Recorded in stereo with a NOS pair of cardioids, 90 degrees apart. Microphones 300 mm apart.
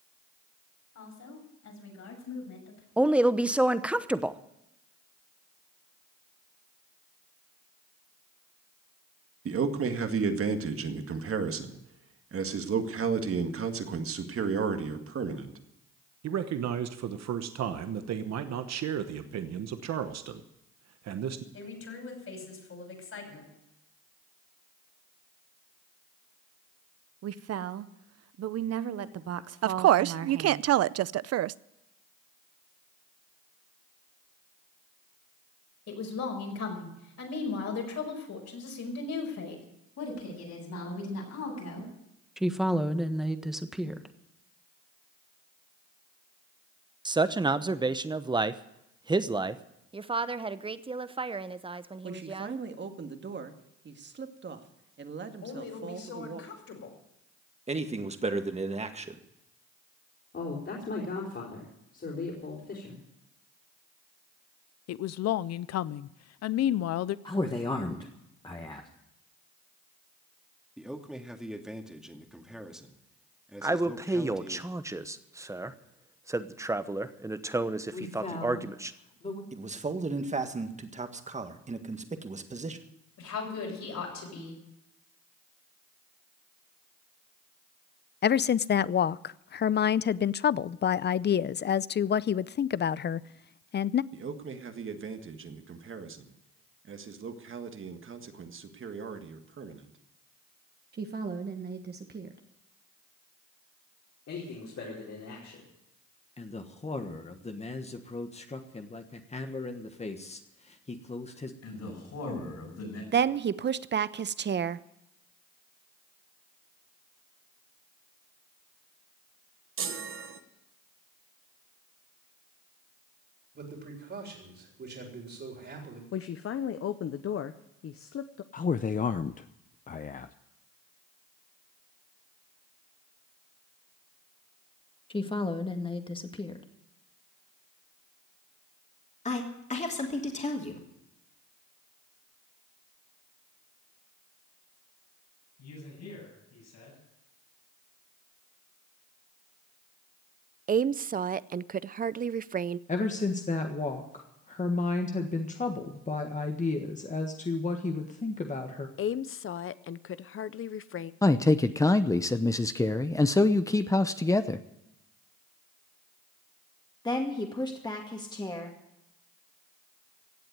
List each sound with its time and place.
0.9 s a woman speaking: 60° left, 7 m; by 2.9 s 75° left, 7 m
3.0 s a woman speaking: 5° right, 0.8 m
9.4 s a man speaking: 50° right, 1.9 m
16.2 s a man speaking: 65° right, 1.1 m
21.5 s a woman speaking: 50° left, 5.5 m
27.2 s a woman speaking: 60° right, 1.0 m
29.6 s a woman speaking: 60° right, 0.5 m
35.9 s a woman speaking: 60° left, 5.5 m
40.0 s a woman speaking: 70° left, 8 m
42.4 s a woman speaking: straight ahead, 1.5 m
47.0 s a man speaking: 15° right, 0.9 m
49.9 s a woman speaking: 20° right, 0.9 m
52.0 s a woman speaking: 40° right, 1.8 m
55.4 s a woman speaking: 55° left, 5 m
57.7 s a man speaking: 20° right, 1.7 m
60.3 s a man speaking: 40° left, 4 m
64.9 s a woman speaking: 65° left, 0.6 m
67.2 s a man speaking: 15° left, 1.7 m
70.8 s a man speaking: straight ahead, 2 m
73.6 s a man speaking: 10° right, 1.1 m
77.9 s a woman speaking: 20° left, 3.5 m
79.5 s a man speaking: 25° right, 1.7 m
83.2 s a woman speaking: 70° left, 8 m
88.2 s a woman speaking: 35° left, 0.5 m
94.1 s a man speaking: 45° right, 1.7 m
100.9 s a woman speaking: 35° right, 1.3 m
104.3 s a man speaking: 65° left, 5 m
106.4 s a man speaking: 20° left, 1.4 m
111.6 s a man speaking: 65° left, 8.5 m
113.1 s a woman speaking: 40° right, 0.7 m
119.8 s a chime: 50° right, 1.5 m
123.5 s a man speaking: 40° right, 3.5 m
126.1 s a woman speaking: 50° left, 0.8 m
128.5 s a man speaking: 30° left, 0.6 m
135.1 s a woman speaking: 15° left, 1.9 m
139.2 s a woman speaking: 25° left, 3 m
145.6 s a man speaking: 65° left, 8.5 m
150.7 s a woman speaking: 30° right, 0.5 m
152.9 s a woman speaking: 25° left, 1.5 m
159.0 s a woman speaking: 50° left, 0.8 m
161.2 s a man speaking: 10° left, 0.7 m
167.1 s a woman speaking: 15° left, 2 m